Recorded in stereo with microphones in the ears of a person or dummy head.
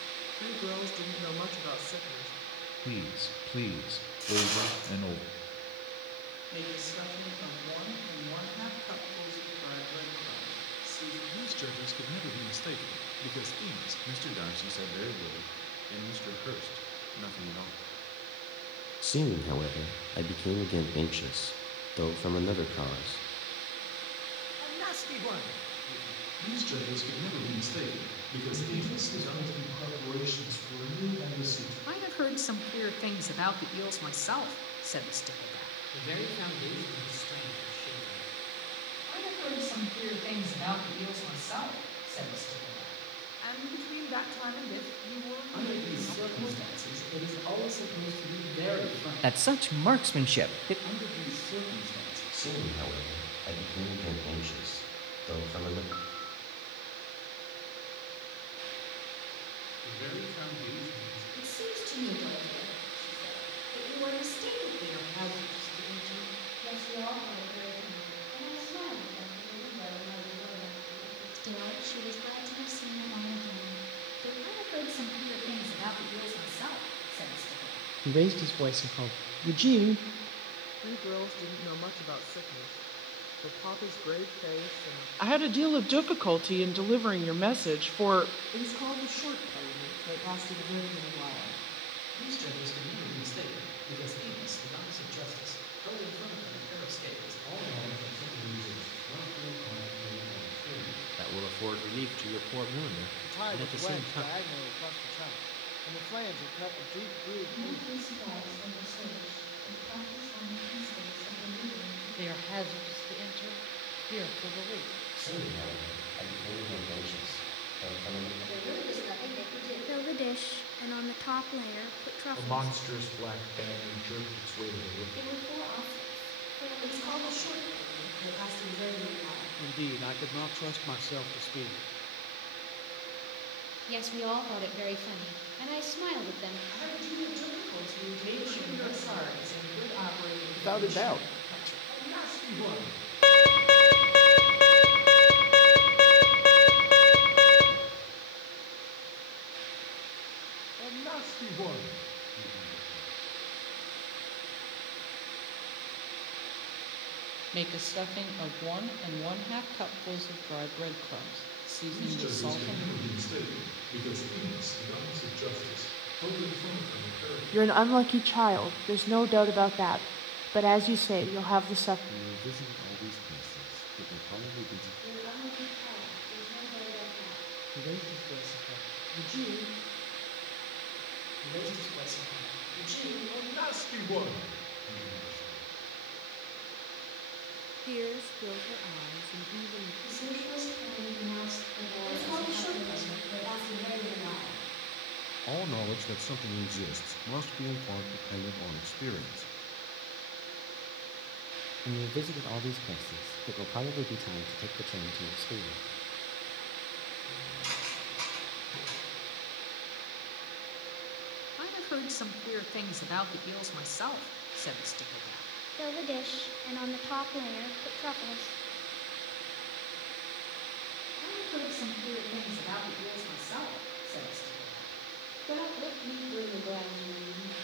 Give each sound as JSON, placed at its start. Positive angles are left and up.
{"t": 0.4, "sound": "a woman speaking", "side_deg": -60, "distance_m": 2.0}
{"t": 2.9, "sound": "a man speaking", "side_deg": 30, "distance_m": 0.8}
{"t": 4.2, "sound": "crumpling", "side_deg": -45, "distance_m": 4.0}
{"t": 6.5, "sound": "a woman speaking", "side_deg": -65, "distance_m": 4.5}
{"t": 11.3, "sound": "a man speaking", "side_deg": 70, "distance_m": 1.1}
{"t": 14.1, "sound": "a man speaking", "side_deg": -60, "distance_m": 1.5}
{"t": 19.0, "sound": "a man speaking", "side_deg": 25, "distance_m": 0.7}
{"t": 24.6, "sound": "a man speaking", "side_deg": -60, "distance_m": 1.8}
{"t": 26.4, "sound": "a man speaking", "side_deg": -85, "distance_m": 5.0}
{"t": 28.5, "sound": "a man speaking", "side_deg": 15, "distance_m": 4.0}
{"t": 31.9, "sound": "a woman speaking", "side_deg": 75, "distance_m": 1.4}
{"t": 35.9, "sound": "a man speaking", "side_deg": 55, "distance_m": 2.5}
{"t": 39.1, "sound": "a woman speaking", "side_deg": -15, "distance_m": 9.0}
{"t": 43.4, "sound": "a woman speaking", "side_deg": 25, "distance_m": 1.8}
{"t": 45.5, "sound": "a man speaking", "side_deg": -90, "distance_m": 5.5}
{"t": 49.2, "sound": "a man speaking", "side_deg": -35, "distance_m": 0.6}
{"t": 50.8, "sound": "a man speaking", "side_deg": -45, "distance_m": 3.0}
{"t": 52.3, "sound": "a man speaking", "side_deg": -10, "distance_m": 3.0}
{"t": 55.9, "sound": "a piano", "side_deg": -70, "distance_m": 2.5}
{"t": 59.8, "sound": "a man speaking", "side_deg": 60, "distance_m": 2.5}
{"t": 61.3, "sound": "a woman speaking", "side_deg": -85, "distance_m": 6.0}
{"t": 64.8, "sound": "a man speaking", "side_deg": -85, "distance_m": 5.0}
{"t": 66.6, "sound": "a woman speaking", "side_deg": -20, "distance_m": 8.0}
{"t": 71.3, "sound": "a woman speaking", "side_deg": -70, "distance_m": 2.0}
{"t": 74.4, "sound": "a woman speaking", "side_deg": -30, "distance_m": 3.0}
{"t": 78.0, "sound": "a man speaking", "side_deg": -50, "distance_m": 0.6}
{"t": 80.8, "sound": "a woman speaking", "side_deg": 80, "distance_m": 0.7}
{"t": 85.2, "sound": "a woman speaking", "side_deg": -10, "distance_m": 0.5}
{"t": 88.5, "sound": "a woman speaking", "side_deg": -25, "distance_m": 2.5}
{"t": 92.1, "sound": "a man speaking", "side_deg": -85, "distance_m": 5.5}
{"t": 97.4, "sound": "a man speaking", "side_deg": -20, "distance_m": 5.5}
{"t": 101.2, "sound": "a man speaking", "side_deg": -25, "distance_m": 0.9}
{"t": 103.2, "sound": "a man speaking", "side_deg": 30, "distance_m": 0.9}
{"t": 107.5, "sound": "a woman speaking", "side_deg": -15, "distance_m": 8.5}
{"t": 112.2, "sound": "a man speaking", "side_deg": -5, "distance_m": 1.6}
{"t": 115.2, "sound": "a man speaking", "side_deg": -10, "distance_m": 7.5}
{"t": 118.4, "sound": "a woman speaking", "side_deg": -60, "distance_m": 5.0}
{"t": 119.9, "sound": "a woman speaking", "side_deg": 50, "distance_m": 0.8}
{"t": 122.3, "sound": "a man speaking", "side_deg": 10, "distance_m": 2.5}
{"t": 125.2, "sound": "a woman speaking", "side_deg": -40, "distance_m": 4.5}
{"t": 126.8, "sound": "a woman speaking", "side_deg": -75, "distance_m": 6.0}
{"t": 129.6, "sound": "a man speaking", "side_deg": 35, "distance_m": 1.0}
{"t": 133.9, "sound": "a woman speaking", "side_deg": -40, "distance_m": 2.0}
{"t": 136.7, "sound": "a woman speaking", "side_deg": -70, "distance_m": 8.5}
{"t": 138.2, "sound": "a woman speaking", "side_deg": -85, "distance_m": 6.0}
{"t": 140.6, "sound": "a man speaking", "side_deg": 15, "distance_m": 0.9}
{"t": 141.9, "sound": "a man speaking", "side_deg": -65, "distance_m": 2.5}
{"t": 143.2, "sound": "an alarm", "side_deg": 45, "distance_m": 1.4}
{"t": 150.8, "sound": "a man speaking", "side_deg": 20, "distance_m": 1.4}
{"t": 157.5, "sound": "a woman speaking", "side_deg": -30, "distance_m": 1.2}
{"t": 161.9, "sound": "a man speaking", "side_deg": -60, "distance_m": 5.5}
{"t": 167.5, "sound": "a woman speaking", "side_deg": -20, "distance_m": 0.7}
{"t": 172.1, "sound": "a man speaking", "side_deg": -45, "distance_m": 1.1}
{"t": 175.0, "sound": "a woman speaking", "side_deg": -40, "distance_m": 5.0}
{"t": 177.8, "sound": "a man speaking", "side_deg": -55, "distance_m": 1.4}
{"t": 181.4, "sound": "a man speaking", "side_deg": -60, "distance_m": 6.0}
{"t": 183.3, "sound": "a man speaking", "side_deg": 45, "distance_m": 2.5}
{"t": 187.9, "sound": "a woman speaking", "side_deg": -45, "distance_m": 0.9}
{"t": 190.0, "sound": "a woman speaking", "side_deg": -60, "distance_m": 10.0}
{"t": 192.1, "sound": "a woman speaking", "side_deg": -30, "distance_m": 9.5}
{"t": 195.5, "sound": "a man speaking", "side_deg": 35, "distance_m": 0.9}
{"t": 201.8, "sound": "a man speaking", "side_deg": -25, "distance_m": 0.8}
{"t": 207.3, "sound": "dishes clattering", "side_deg": -75, "distance_m": 6.5}
{"t": 211.6, "sound": "a woman speaking", "side_deg": 75, "distance_m": 1.4}
{"t": 215.8, "sound": "a woman speaking", "side_deg": 0, "distance_m": 1.4}
{"t": 221.2, "sound": "a woman speaking", "side_deg": -60, "distance_m": 3.5}
{"t": 225.8, "sound": "a woman speaking", "side_deg": -15, "distance_m": 4.0}